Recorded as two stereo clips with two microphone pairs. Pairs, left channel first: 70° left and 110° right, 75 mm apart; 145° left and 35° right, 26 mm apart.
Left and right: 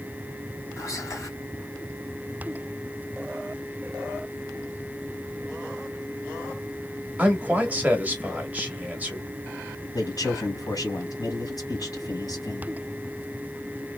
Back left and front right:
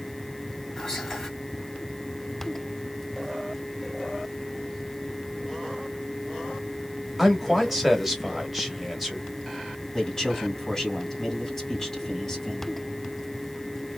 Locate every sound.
0.8 s whispering: 85° left, 2 m
7.2 s a man speaking: 110° right, 1.0 m
9.9 s a man speaking: 85° left, 2 m